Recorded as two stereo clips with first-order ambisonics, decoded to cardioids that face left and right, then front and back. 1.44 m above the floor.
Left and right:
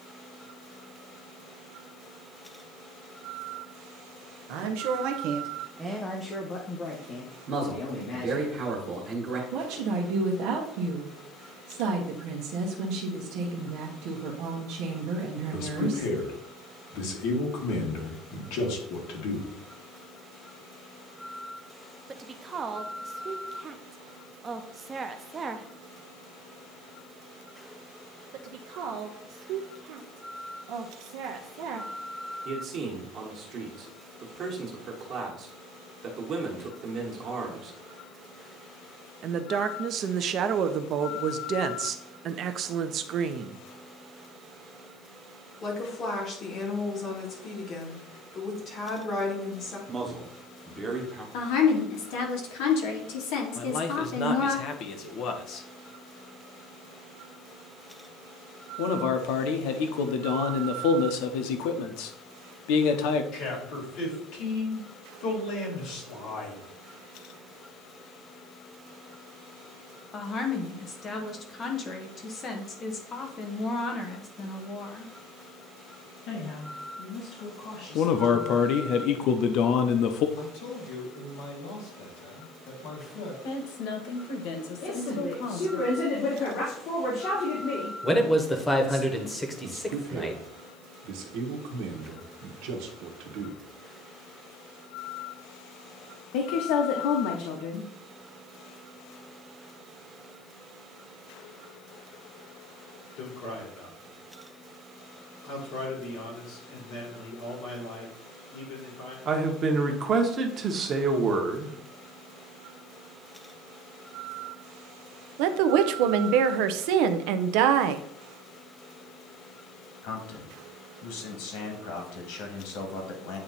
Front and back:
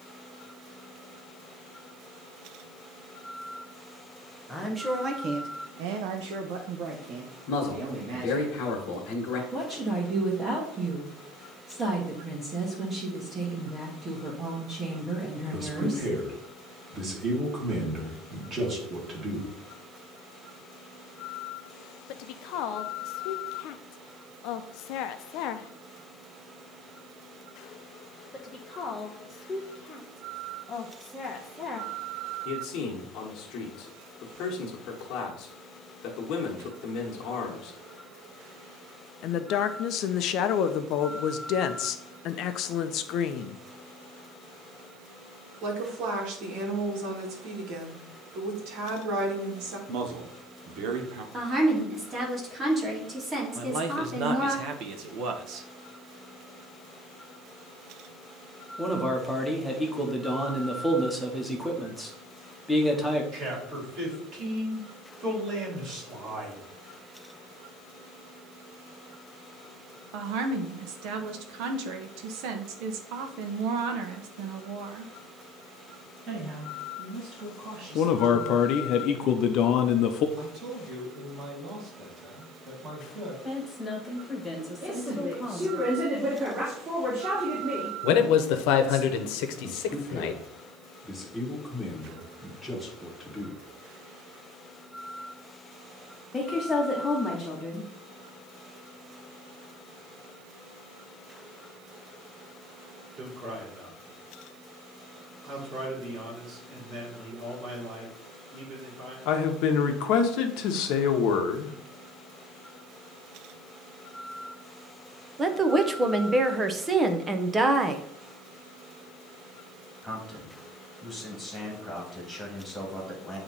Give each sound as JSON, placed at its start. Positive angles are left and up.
{"t": 4.5, "sound": "a man speaking", "azimuth_deg": -90, "distance_m": 1.0}
{"t": 7.5, "sound": "a man speaking", "azimuth_deg": -45, "distance_m": 1.4}
{"t": 9.5, "sound": "a woman speaking", "azimuth_deg": -115, "distance_m": 1.1}
{"t": 15.5, "sound": "a man speaking", "azimuth_deg": 115, "distance_m": 2.0}
{"t": 22.1, "sound": "a woman speaking", "azimuth_deg": -25, "distance_m": 0.6}
{"t": 28.3, "sound": "a woman speaking", "azimuth_deg": -80, "distance_m": 0.7}
{"t": 32.5, "sound": "a man speaking", "azimuth_deg": -45, "distance_m": 1.2}
{"t": 39.2, "sound": "a woman speaking", "azimuth_deg": -40, "distance_m": 0.5}
{"t": 45.6, "sound": "a woman speaking", "azimuth_deg": 155, "distance_m": 1.8}
{"t": 49.9, "sound": "a man speaking", "azimuth_deg": -170, "distance_m": 1.3}
{"t": 51.3, "sound": "a woman speaking", "azimuth_deg": 110, "distance_m": 1.8}
{"t": 53.5, "sound": "a man speaking", "azimuth_deg": 140, "distance_m": 0.9}
{"t": 58.8, "sound": "a man speaking", "azimuth_deg": 90, "distance_m": 1.0}
{"t": 63.3, "sound": "a man speaking", "azimuth_deg": 130, "distance_m": 3.5}
{"t": 70.1, "sound": "a woman speaking", "azimuth_deg": 160, "distance_m": 1.0}
{"t": 76.3, "sound": "a woman speaking", "azimuth_deg": 120, "distance_m": 1.8}
{"t": 78.0, "sound": "a man speaking", "azimuth_deg": 45, "distance_m": 0.5}
{"t": 80.4, "sound": "a man speaking", "azimuth_deg": 120, "distance_m": 2.0}
{"t": 83.4, "sound": "a woman speaking", "azimuth_deg": 85, "distance_m": 1.4}
{"t": 84.8, "sound": "a woman speaking", "azimuth_deg": 125, "distance_m": 3.0}
{"t": 88.0, "sound": "a man speaking", "azimuth_deg": 5, "distance_m": 0.9}
{"t": 89.6, "sound": "a man speaking", "azimuth_deg": -90, "distance_m": 1.3}
{"t": 96.3, "sound": "a woman speaking", "azimuth_deg": 75, "distance_m": 0.8}
{"t": 103.2, "sound": "a man speaking", "azimuth_deg": 120, "distance_m": 4.0}
{"t": 109.2, "sound": "a man speaking", "azimuth_deg": -30, "distance_m": 0.9}
{"t": 115.4, "sound": "a woman speaking", "azimuth_deg": -105, "distance_m": 0.6}
{"t": 120.0, "sound": "a man speaking", "azimuth_deg": 90, "distance_m": 2.0}